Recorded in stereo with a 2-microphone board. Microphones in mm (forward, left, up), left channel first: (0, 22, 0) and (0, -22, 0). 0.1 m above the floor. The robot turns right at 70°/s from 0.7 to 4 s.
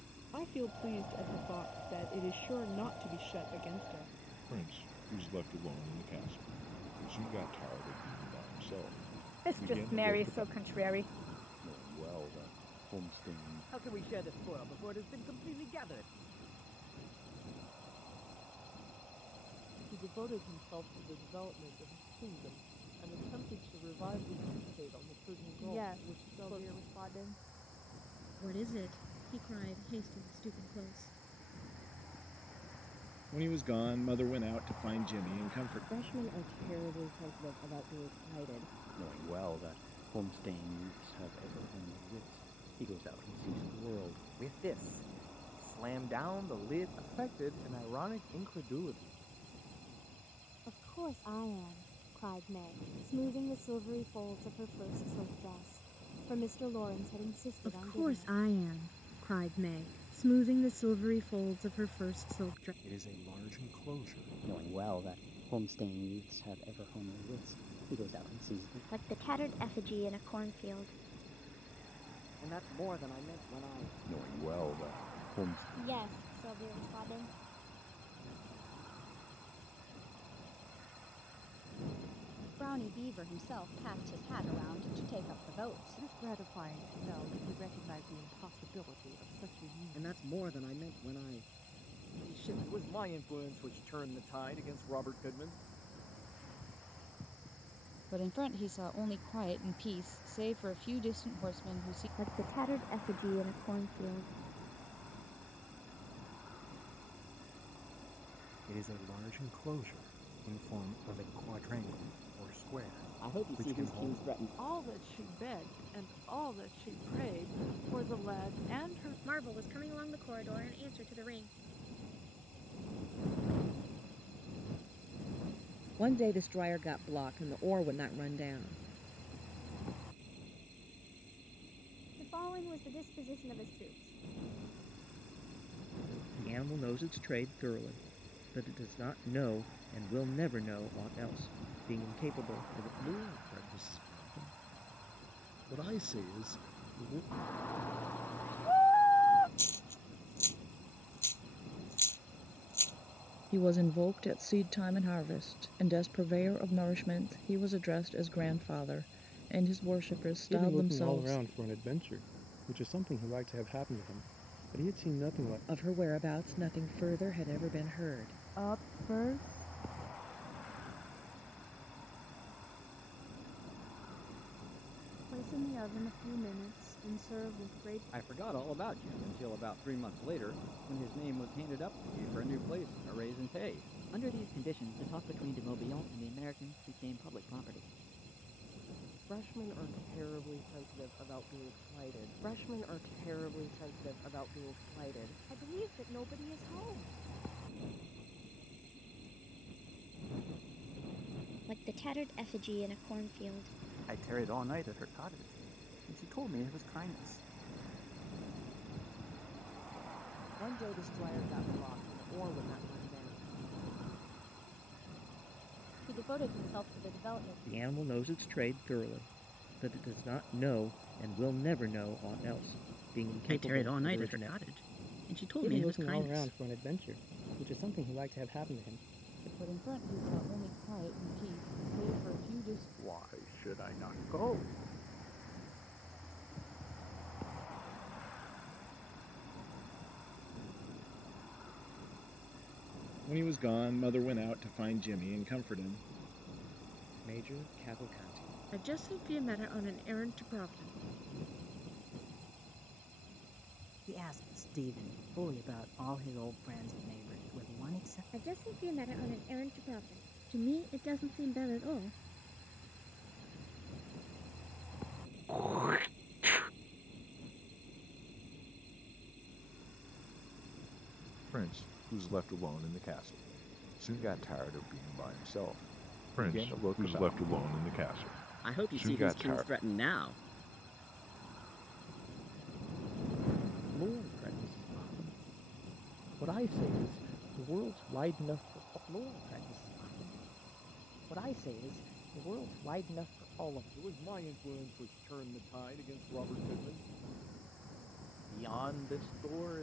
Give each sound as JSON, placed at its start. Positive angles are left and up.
{"t": 0.3, "sound": "a woman speaking", "azimuth_deg": 10}
{"t": 4.5, "sound": "a man speaking", "side_deg": -20}
{"t": 9.4, "sound": "a woman speaking", "side_deg": -60}
{"t": 11.6, "sound": "a man speaking", "side_deg": -50}
{"t": 13.7, "sound": "a man speaking", "side_deg": 40}
{"t": 19.9, "sound": "a woman speaking", "side_deg": 0}
{"t": 25.6, "sound": "a woman speaking", "side_deg": -5}
{"t": 28.4, "sound": "a woman speaking", "side_deg": 15}
{"t": 33.3, "sound": "a man speaking", "side_deg": -25}
{"t": 35.9, "sound": "a woman speaking", "side_deg": -25}
{"t": 39.0, "sound": "a man speaking", "side_deg": -35}
{"t": 44.4, "sound": "a man speaking", "side_deg": -40}
{"t": 47.0, "sound": "a man speaking", "side_deg": -10}
{"t": 50.7, "sound": "a woman speaking", "side_deg": 60}
{"t": 57.6, "sound": "a woman speaking", "side_deg": 0}
{"t": 62.8, "sound": "a man speaking", "side_deg": -10}
{"t": 64.5, "sound": "a man speaking", "side_deg": -70}
{"t": 68.9, "sound": "a woman speaking", "side_deg": 35}
{"t": 72.4, "sound": "a man speaking", "side_deg": 35}
{"t": 74.1, "sound": "a man speaking", "side_deg": 70}
{"t": 75.8, "sound": "a woman speaking", "side_deg": -55}
{"t": 82.6, "sound": "a woman speaking", "side_deg": 10}
{"t": 86.0, "sound": "a woman speaking", "side_deg": -15}
{"t": 89.9, "sound": "a man speaking", "side_deg": 15}
{"t": 92.6, "sound": "a man speaking", "side_deg": 60}
{"t": 98.1, "sound": "a woman speaking", "side_deg": 5}
{"t": 102.2, "sound": "a woman speaking", "side_deg": 80}
{"t": 108.7, "sound": "a man speaking", "side_deg": -50}
{"t": 113.2, "sound": "a man speaking", "side_deg": 60}
{"t": 114.6, "sound": "a woman speaking", "side_deg": 20}
{"t": 119.2, "sound": "a woman speaking", "side_deg": -25}
{"t": 126.0, "sound": "a woman speaking", "side_deg": -40}
{"t": 132.2, "sound": "a woman speaking", "side_deg": 75}
{"t": 136.4, "sound": "a man speaking", "side_deg": 30}
{"t": 143.0, "sound": "a man speaking", "side_deg": -20}
{"t": 147.3, "sound": "a shout", "side_deg": 45}
{"t": 149.6, "sound": "a dropped coin", "side_deg": 65}
{"t": 153.5, "sound": "a woman speaking", "side_deg": 5}
{"t": 160.5, "sound": "a man speaking", "side_deg": -25}
{"t": 165.7, "sound": "a woman speaking", "side_deg": -30}
{"t": 168.6, "sound": "a woman speaking", "side_deg": 35}
{"t": 175.3, "sound": "a woman speaking", "side_deg": -10}
{"t": 178.1, "sound": "a man speaking", "side_deg": 20}
{"t": 184.1, "sound": "a man speaking", "side_deg": 35}
{"t": 189.3, "sound": "a woman speaking", "side_deg": 25}
{"t": 192.4, "sound": "a woman speaking", "side_deg": 80}
{"t": 195.5, "sound": "a woman speaking", "side_deg": 10}
{"t": 201.7, "sound": "a woman speaking", "side_deg": 0}
{"t": 204.1, "sound": "a man speaking", "side_deg": -65}
{"t": 210.6, "sound": "a woman speaking", "side_deg": 10}
{"t": 216.1, "sound": "a woman speaking", "side_deg": 45}
{"t": 217.7, "sound": "a man speaking", "side_deg": 40}
{"t": 223.5, "sound": "a man speaking", "side_deg": 20}
{"t": 225.6, "sound": "a man speaking", "side_deg": -50}
{"t": 229.6, "sound": "a woman speaking", "side_deg": -15}
{"t": 233.0, "sound": "a man speaking", "side_deg": 65}
{"t": 243.3, "sound": "a man speaking", "side_deg": -30}
{"t": 247.2, "sound": "a man speaking", "side_deg": -30}
{"t": 248.7, "sound": "a woman speaking", "side_deg": -5}
{"t": 254.1, "sound": "a man speaking", "side_deg": -10}
{"t": 258.3, "sound": "a woman speaking", "side_deg": -45}
{"t": 260.5, "sound": "a woman speaking", "side_deg": -30}
{"t": 265.5, "sound": "throat clearing", "side_deg": -40}
{"t": 271.5, "sound": "a man speaking", "side_deg": 20}
{"t": 276.4, "sound": "a man speaking", "side_deg": -30}
{"t": 278.6, "sound": "a man speaking", "side_deg": 10}
{"t": 283.9, "sound": "a man speaking", "side_deg": -25}
{"t": 289.1, "sound": "a man speaking", "side_deg": 80}
{"t": 293.9, "sound": "a man speaking", "side_deg": 70}
{"t": 298.5, "sound": "a man speaking", "side_deg": 30}